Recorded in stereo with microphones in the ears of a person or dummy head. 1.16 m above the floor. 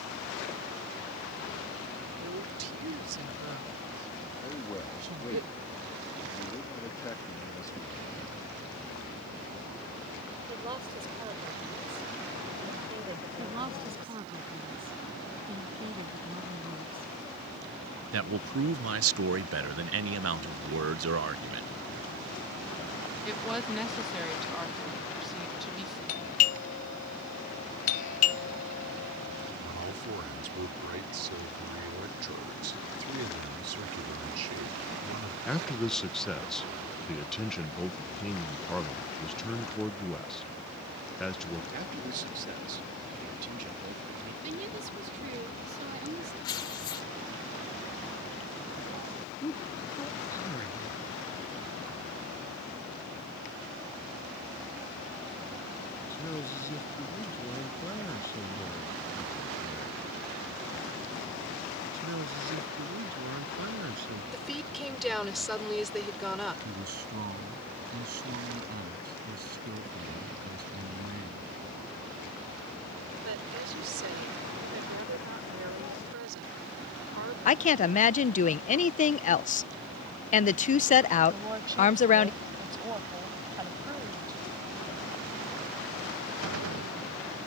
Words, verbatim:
No tears in her eyes. Oh well, wait. You would not attack me unless we can. He lost his confidence. He lost his confidence. He hated the words. That will prove my story better than any amount of words or argument. It was necessary to Arthur to proceed to be seen. On all four ends were bright silvery electrodes, three of them circular in shape. After this success, the attention both of King and Parliament was turned toward the west. As to what after this success, the attention both of King. I knew this was true, so I only said. Smells as if the woods were on fire somewhere. Smells as if the woods were on fire somewhere. The feed came down as suddenly as they had gone up. He was strong, and strong as, as skillful as the rain. But as you say, I'd rather not marry the present. I can't imagine doing anything else. And the two set out, arms around.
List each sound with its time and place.
2.2 s a woman speaking: 75° right (ahead or behind); by 5.4 s 85° right
4.4 s a man speaking: 15° left (ahead or behind)
10.5 s a woman speaking: 25° right (ahead or behind)
13.4 s a woman speaking: 30° right (ahead or behind)
18.1 s a man speaking: 75° right (ahead or behind)
23.2 s a woman speaking: 5° right (ahead or behind)
26.1 s a doorbell: 40° left (ahead or behind)
29.6 s a man speaking: 80° right
35.5 s a man speaking: centre (ahead or behind)
41.7 s a man speaking: 45° right (ahead or behind)
44.4 s a woman speaking: 40° right (ahead or behind)
46.4 s tearing paper: 25° left (ahead or behind)
49.4 s a man speaking: 20° left (ahead or behind)
56.1 s a man speaking: 15° left (ahead or behind)
61.9 s a man speaking: 80° right
64.3 s a woman speaking: centre (ahead or behind)
66.6 s a man speaking: 55° right (ahead or behind)
73.2 s a woman speaking: 80° right
77.5 s a woman speaking: 35° left (ahead or behind)
81.3 s a woman speaking: 20° right (ahead or behind)
86.4 s a gunshot: 85° right